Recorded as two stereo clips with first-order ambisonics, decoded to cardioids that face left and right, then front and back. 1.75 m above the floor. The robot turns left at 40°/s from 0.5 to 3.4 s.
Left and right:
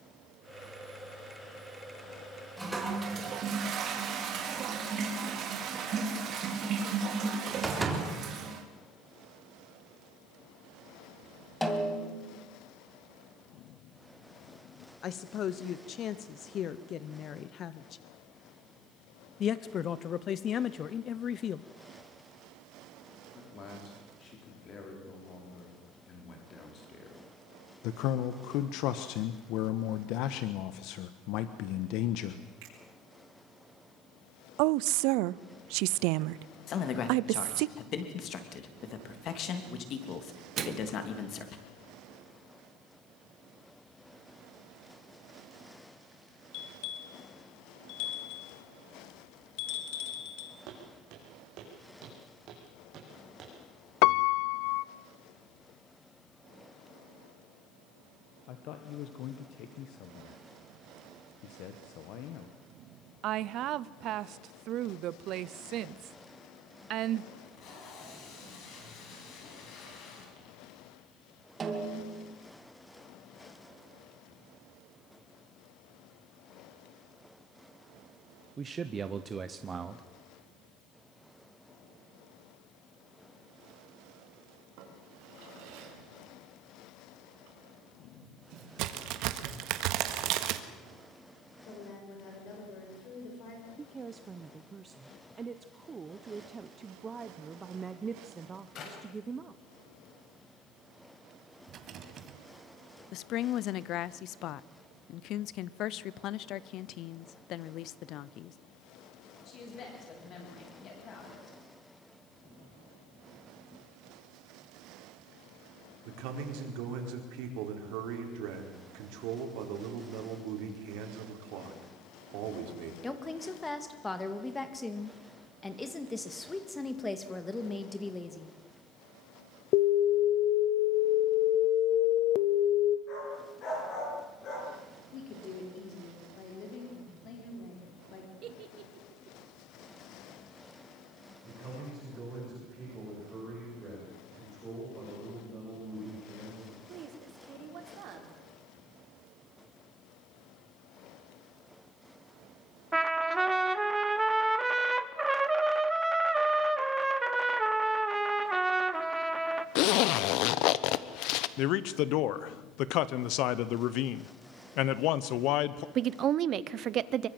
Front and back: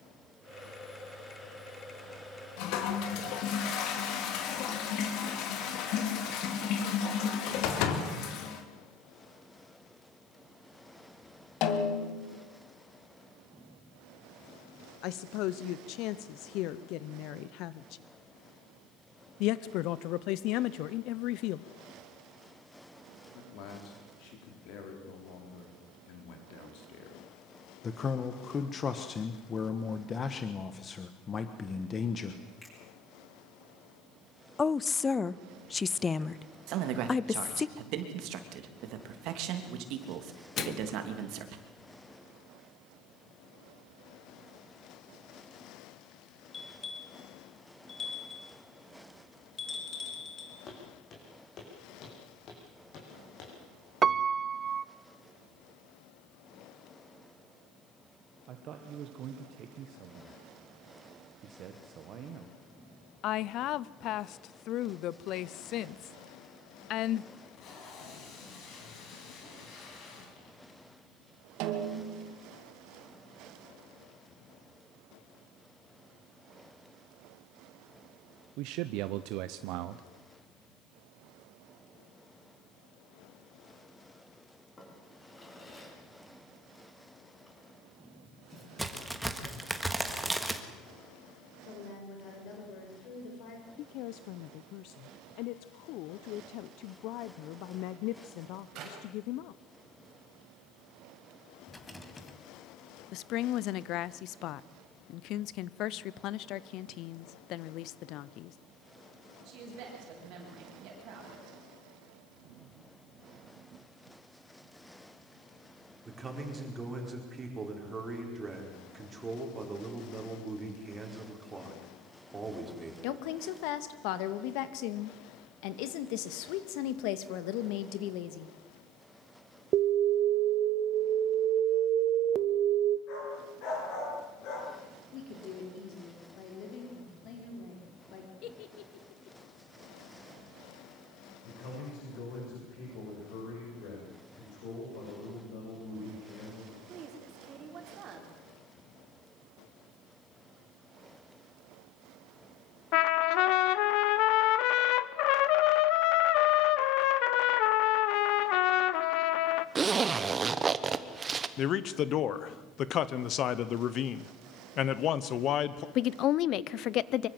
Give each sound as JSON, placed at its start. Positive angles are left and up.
{"t": 2.6, "sound": "a toilet flushing", "azimuth_deg": -5, "distance_m": 3.0}
{"t": 7.6, "sound": "a door slam", "azimuth_deg": -15, "distance_m": 4.0}
{"t": 11.6, "sound": "a snare drum", "azimuth_deg": 0, "distance_m": 2.5}
{"t": 15.0, "sound": "a woman speaking", "azimuth_deg": 35, "distance_m": 0.8}
{"t": 19.4, "sound": "a man speaking", "azimuth_deg": 30, "distance_m": 0.7}
{"t": 23.4, "sound": "a man speaking", "azimuth_deg": 30, "distance_m": 5.0}
{"t": 27.8, "sound": "a man speaking", "azimuth_deg": 65, "distance_m": 1.2}
{"t": 32.6, "sound": "a finger snap", "azimuth_deg": -80, "distance_m": 8.5}
{"t": 34.6, "sound": "a woman speaking", "azimuth_deg": -75, "distance_m": 0.6}
{"t": 36.7, "sound": "a man speaking", "azimuth_deg": 145, "distance_m": 3.0}
{"t": 40.6, "sound": "a microwave", "azimuth_deg": -50, "distance_m": 1.3}
{"t": 46.5, "sound": "a bell", "azimuth_deg": 70, "distance_m": 3.5}
{"t": 50.7, "sound": "footsteps", "azimuth_deg": -65, "distance_m": 5.5}
{"t": 54.0, "sound": "a piano", "azimuth_deg": 110, "distance_m": 0.6}
{"t": 58.5, "sound": "a man speaking", "azimuth_deg": 130, "distance_m": 1.7}
{"t": 63.2, "sound": "a woman speaking", "azimuth_deg": -45, "distance_m": 0.7}
{"t": 67.3, "sound": "tape being pulled", "azimuth_deg": 50, "distance_m": 6.5}
{"t": 71.6, "sound": "a snare drum", "azimuth_deg": -155, "distance_m": 2.5}
{"t": 78.6, "sound": "a man speaking", "azimuth_deg": -155, "distance_m": 0.8}
{"t": 84.8, "sound": "a drawer", "azimuth_deg": -75, "distance_m": 4.5}
{"t": 88.8, "sound": "a crack", "azimuth_deg": -95, "distance_m": 1.6}
{"t": 91.6, "sound": "a woman speaking", "azimuth_deg": 40, "distance_m": 6.5}
{"t": 93.8, "sound": "a woman speaking", "azimuth_deg": -20, "distance_m": 0.8}
{"t": 98.8, "sound": "a clap", "azimuth_deg": 140, "distance_m": 7.0}
{"t": 101.7, "sound": "a rattle", "azimuth_deg": -80, "distance_m": 1.9}
{"t": 103.1, "sound": "a woman speaking", "azimuth_deg": 45, "distance_m": 0.7}
{"t": 109.5, "sound": "a woman speaking", "azimuth_deg": 140, "distance_m": 8.0}
{"t": 116.0, "sound": "a man speaking", "azimuth_deg": -105, "distance_m": 5.0}
{"t": 123.0, "sound": "a woman speaking", "azimuth_deg": 5, "distance_m": 1.9}
{"t": 129.7, "sound": "an alarm", "azimuth_deg": 130, "distance_m": 1.0}
{"t": 133.1, "sound": "a dog barking", "azimuth_deg": 35, "distance_m": 9.5}
{"t": 135.1, "sound": "a woman speaking", "azimuth_deg": 45, "distance_m": 4.0}
{"t": 138.4, "sound": "a giggle", "azimuth_deg": -45, "distance_m": 1.6}
{"t": 141.4, "sound": "a man speaking", "azimuth_deg": -20, "distance_m": 9.0}
{"t": 146.9, "sound": "a woman speaking", "azimuth_deg": -125, "distance_m": 4.0}
{"t": 152.9, "sound": "a trumpet", "azimuth_deg": -10, "distance_m": 0.8}
{"t": 159.8, "sound": "a zipper", "azimuth_deg": 110, "distance_m": 0.9}
{"t": 161.6, "sound": "a man speaking", "azimuth_deg": 55, "distance_m": 1.1}
{"t": 165.9, "sound": "a woman speaking", "azimuth_deg": -45, "distance_m": 0.7}